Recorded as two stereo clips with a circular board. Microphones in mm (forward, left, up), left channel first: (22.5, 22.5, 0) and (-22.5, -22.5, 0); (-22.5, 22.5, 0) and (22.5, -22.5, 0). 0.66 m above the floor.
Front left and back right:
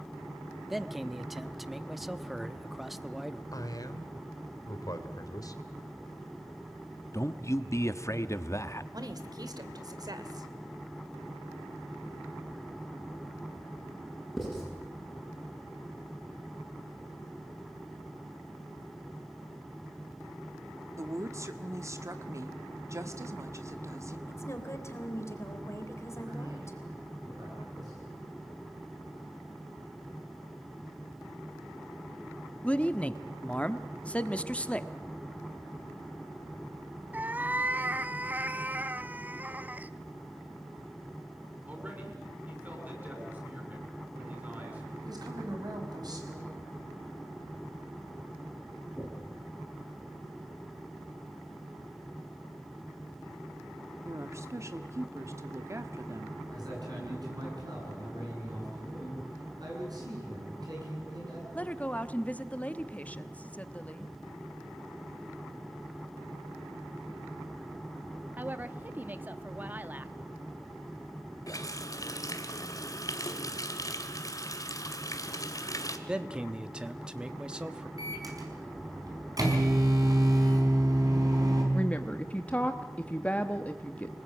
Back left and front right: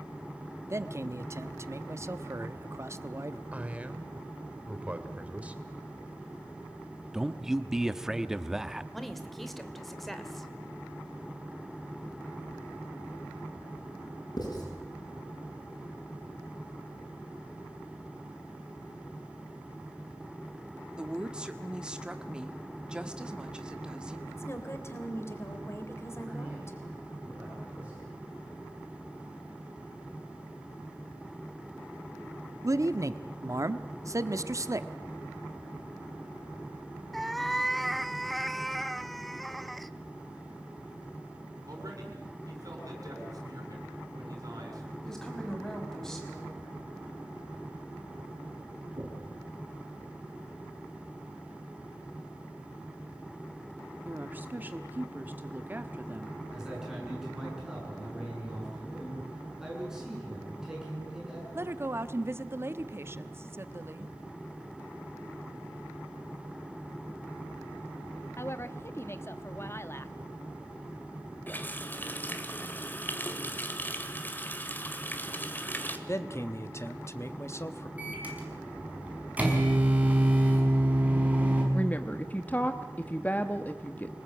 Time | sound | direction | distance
0.7 | a man speaking | 50° right | 0.9 m
3.5 | a man speaking | 25° left | 2 m
7.1 | a man speaking | 35° left | 1.1 m
8.9 | a woman speaking | 135° right | 2 m
14.4 | writing | 140° left | 8.5 m
21.0 | a woman speaking | 115° right | 1.6 m
24.3 | a woman speaking | 90° left | 3.5 m
26.3 | a man speaking | 115° right | 10 m
32.6 | a man speaking | 25° right | 1.0 m
37.1 | a cat meowing | 140° right | 0.5 m
41.6 | a man speaking | 70° right | 7.5 m
45.0 | a woman speaking | 140° right | 5.5 m
49.0 | knocking | 65° right | 5 m
54.0 | a woman speaking | 100° right | 1.0 m
56.5 | a man speaking | 125° right | 8.5 m
61.5 | a woman speaking | 15° right | 0.9 m
68.4 | a woman speaking | 170° left | 0.9 m
71.5 | a running tap | 75° left | 2.0 m
76.1 | a man speaking | 155° left | 1.1 m
78.0 | a microwave | 110° right | 5.5 m
81.7 | a woman speaking | 95° left | 1.0 m